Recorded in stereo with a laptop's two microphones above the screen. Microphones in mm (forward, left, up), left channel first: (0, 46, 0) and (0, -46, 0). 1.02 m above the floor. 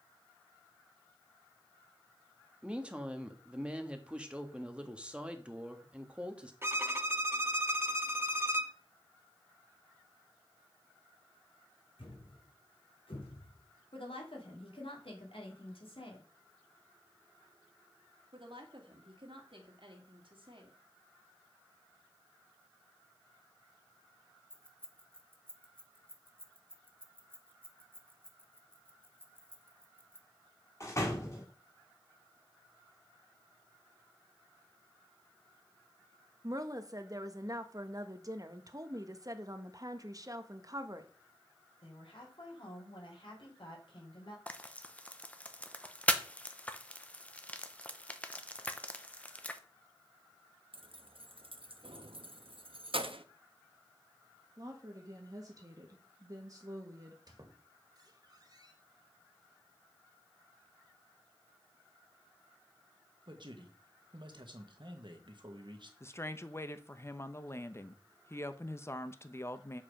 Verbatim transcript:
Meantime, the man had pushed open a little side door and called to... For the life of him, he could not think of anything to say. For the life of him, he could not think of anything to say. Merla said there was enough for another dinner and told me to set it on the pantry shelf and cover it. They were halfway home when a happy thought came to Mel. Lawford again hesitated, then slowly ad- But Judy, we must have some plan laid before we reach... The stranger waited for him on the landing. He opened his arms to the old man.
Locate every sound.
2.6 s a woman speaking: 10° right (ahead or behind), 1.5 m
6.6 s a violin: 25° right (ahead or behind), 0.9 m
12.0 s a thud: 85° left, 4 m
13.9 s a woman speaking: 80° left, 2.5 m
18.3 s a woman speaking: 65° right (ahead or behind), 2 m
24.5 s keys jangling: 20° right (ahead or behind), 0.7 m
30.8 s a door slam: 30° left (ahead or behind), 1.6 m
36.4 s a woman speaking: 40° right (ahead or behind), 1.0 m
41.8 s a woman speaking: 65° left (ahead or behind), 4 m
44.5 s frying: 15° left (ahead or behind), 0.8 m
50.7 s keys jangling: 75° right (ahead or behind), 0.6 m
54.6 s a woman speaking: 40° right (ahead or behind), 1.7 m
57.3 s a squeak: 45° right (ahead or behind), 1.9 m
63.3 s a man speaking: 55° right (ahead or behind), 1.5 m
66.0 s a woman speaking: 30° left (ahead or behind), 0.8 m